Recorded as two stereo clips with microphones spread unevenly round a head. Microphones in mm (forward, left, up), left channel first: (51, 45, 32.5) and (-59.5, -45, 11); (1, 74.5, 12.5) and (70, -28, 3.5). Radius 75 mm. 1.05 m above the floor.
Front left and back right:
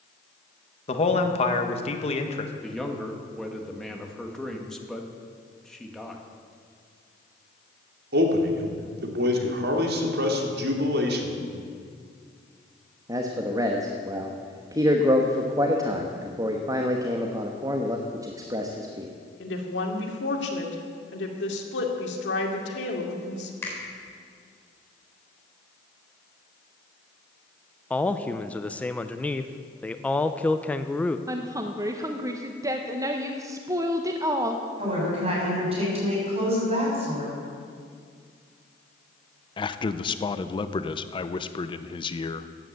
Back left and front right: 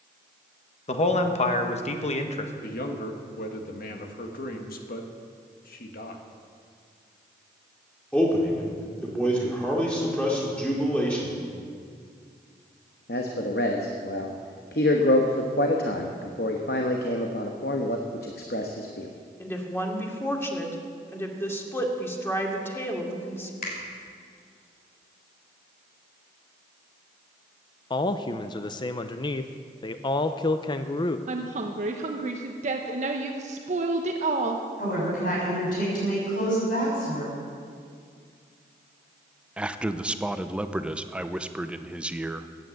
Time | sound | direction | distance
0.9 | a man speaking | 90° left | 1.4 m
2.6 | a man speaking | 130° left | 1.7 m
8.1 | a man speaking | 155° right | 2.5 m
13.1 | a man speaking | 150° left | 1.1 m
19.4 | a woman speaking | 50° left | 2.5 m
23.6 | a finger snap | 115° left | 3.5 m
27.9 | a man speaking | 130° left | 0.6 m
31.3 | a woman speaking | 80° right | 0.9 m
34.8 | a woman speaking | 165° left | 6.5 m
39.6 | a man speaking | 5° left | 0.7 m